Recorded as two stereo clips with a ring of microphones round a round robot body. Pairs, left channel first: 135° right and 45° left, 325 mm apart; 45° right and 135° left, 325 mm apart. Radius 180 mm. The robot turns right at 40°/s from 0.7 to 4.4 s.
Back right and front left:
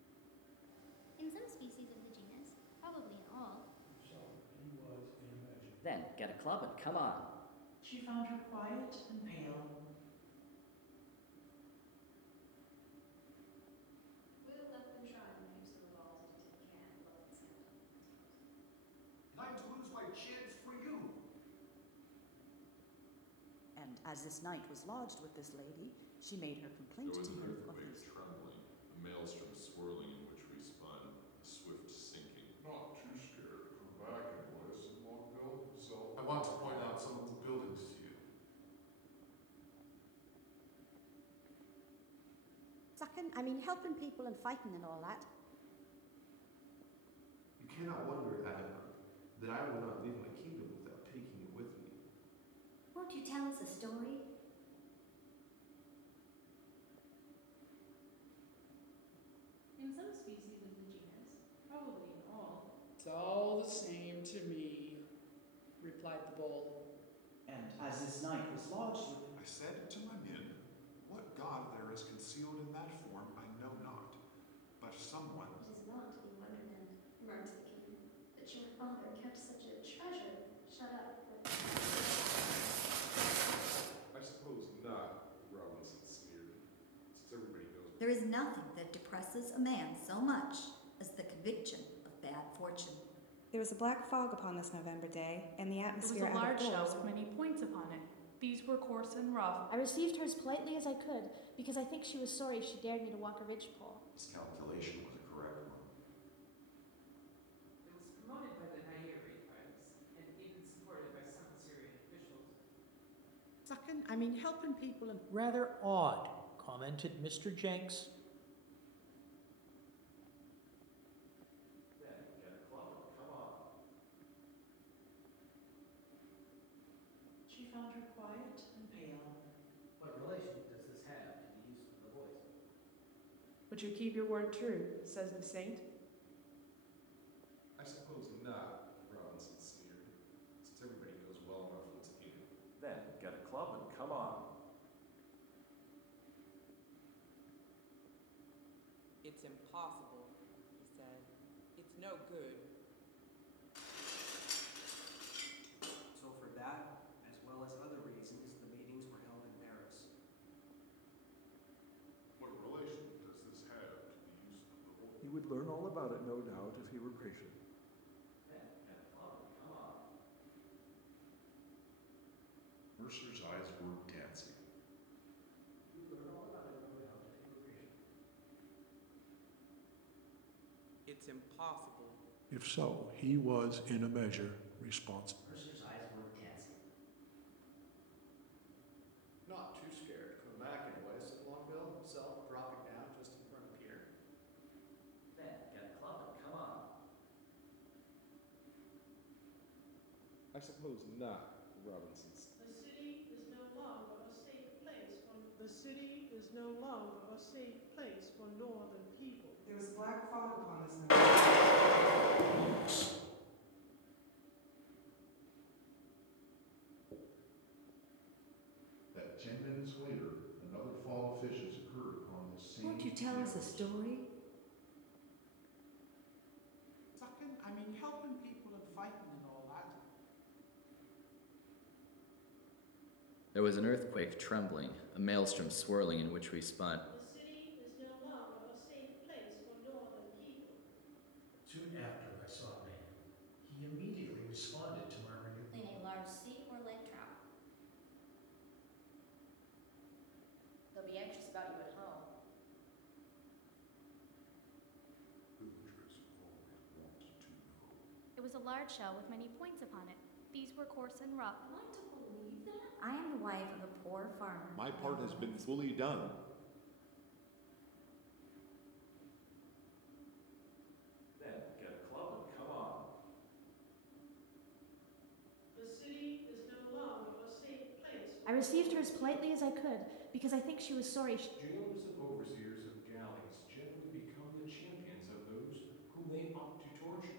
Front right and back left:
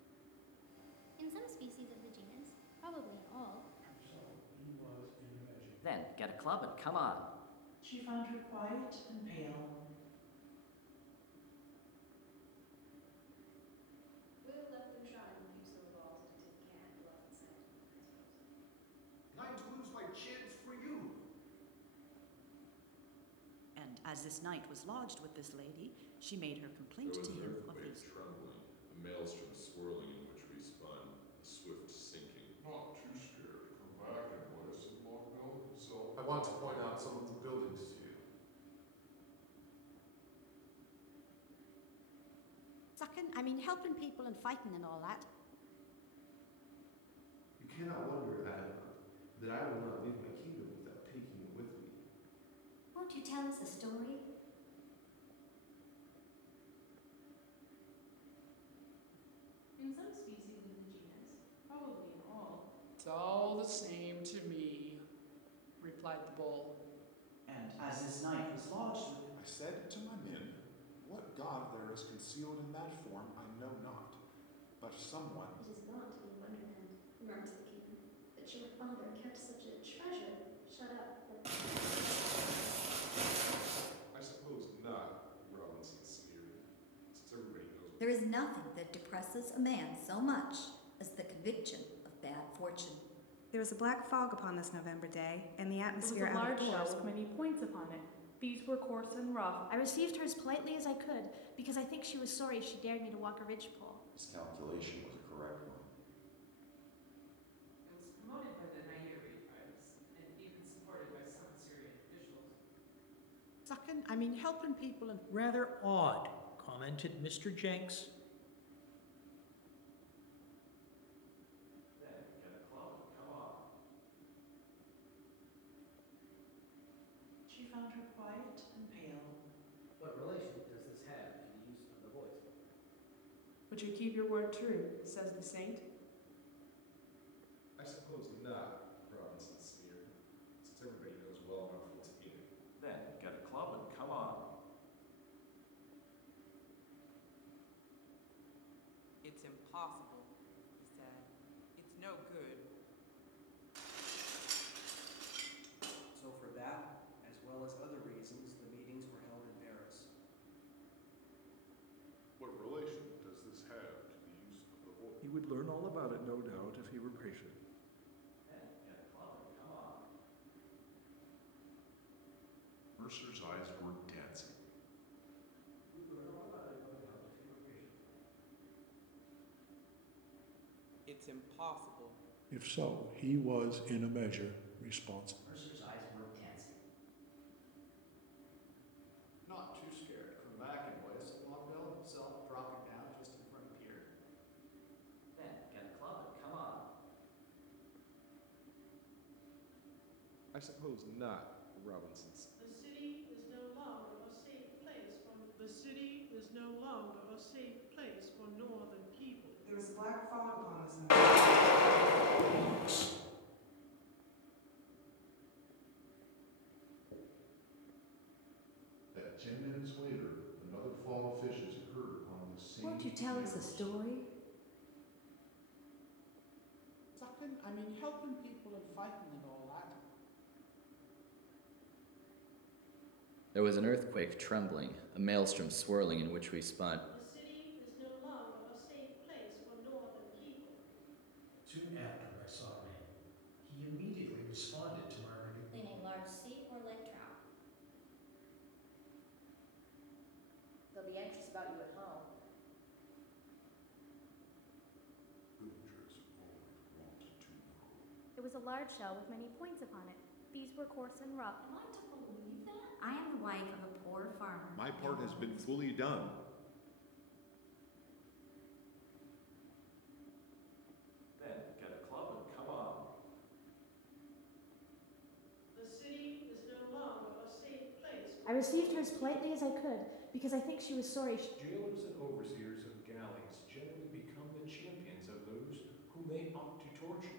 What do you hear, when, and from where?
1.2 s a woman speaking: 155° left, 1.0 m; by 3.7 s 105° right, 1.0 m
3.9 s a man speaking: 120° left, 3.5 m; by 5.7 s 145° left, 3.5 m
5.8 s a man speaking: 70° right, 0.8 m
7.8 s a woman speaking: 75° right, 5 m
14.4 s a woman speaking: 175° right, 4 m
19.3 s a man speaking: 100° right, 2.5 m
23.8 s a woman speaking: 150° left, 0.6 m
27.0 s a man speaking: 105° right, 1.9 m
32.6 s a man speaking: 130° left, 4.5 m
36.2 s a man speaking: 145° right, 2.5 m
43.0 s a woman speaking: 35° right, 0.6 m
47.6 s a man speaking: 10° left, 3 m
53.0 s a woman speaking: 50° right, 2 m
59.8 s a woman speaking: 15° right, 1.5 m
63.0 s a woman speaking: 160° left, 1.2 m
67.5 s a woman speaking: 115° left, 1.8 m
69.4 s a man speaking: 120° right, 1.6 m
75.6 s a woman speaking: 155° right, 4 m
81.5 s crumpling: 65° left, 1.3 m
84.1 s a man speaking: 140° left, 2.5 m
88.0 s a woman speaking: 95° right, 1.1 m
93.5 s a woman speaking: 70° right, 0.7 m
96.0 s a woman speaking: 40° left, 1.2 m
99.7 s a woman speaking: 65° right, 0.8 m
104.2 s a man speaking: 150° right, 1.9 m
107.8 s a woman speaking: 125° left, 2.5 m
113.7 s a woman speaking: 85° right, 0.6 m
115.3 s a man speaking: 25° right, 0.6 m
122.0 s a man speaking: 120° left, 3.5 m
127.5 s a woman speaking: 150° left, 4 m
130.0 s a man speaking: 110° right, 2.5 m
133.7 s a woman speaking: 40° right, 1.3 m
137.8 s a man speaking: straight ahead, 3.5 m
142.8 s a man speaking: 35° right, 1.5 m
149.2 s a woman speaking: 25° right, 1.0 m
153.8 s dishes clattering: straight behind, 1.4 m
156.2 s a man speaking: 105° right, 1.9 m
162.4 s a man speaking: 135° right, 1.8 m
165.2 s a man speaking: 150° left, 0.9 m
168.4 s a man speaking: 170° left, 4.5 m
173.0 s a man speaking: 75° right, 1.5 m
175.8 s a man speaking: 80° right, 5 m
181.1 s a woman speaking: 70° left, 0.9 m
182.5 s a man speaking: 75° left, 0.6 m
185.4 s a man speaking: 175° right, 4.5 m
189.5 s a man speaking: 15° right, 2.5 m
195.3 s a man speaking: 170° left, 3 m
200.5 s a man speaking: 160° left, 0.6 m
202.6 s a woman speaking: 125° left, 4.5 m
205.6 s a woman speaking: 150° left, 1.4 m
209.7 s a woman speaking: 150° left, 5.5 m
211.1 s a drill: 85° right, 1.2 m
217.1 s a dropped coin: 40° right, 1.5 m
219.1 s a man speaking: 155° left, 4.5 m
222.8 s a woman speaking: 25° left, 1.1 m
227.2 s a woman speaking: 120° right, 1.6 m
233.6 s a man speaking: 175° right, 0.6 m
237.1 s a woman speaking: 65° right, 3 m
241.7 s a man speaking: straight behind, 3.5 m
245.7 s a woman speaking: 65° left, 2.5 m
250.9 s a woman speaking: 55° left, 2 m
255.6 s a man speaking: 85° right, 1.9 m
258.4 s a woman speaking: 35° left, 0.8 m
261.6 s a woman speaking: 105° left, 3 m
263.0 s a woman speaking: 35° right, 1.4 m
264.8 s a man speaking: 20° right, 0.7 m
271.4 s a man speaking: 160° left, 3 m
275.7 s a woman speaking: 90° right, 5.5 m
278.5 s a woman speaking: 30° left, 0.7 m
281.6 s a man speaking: 135° right, 3.5 m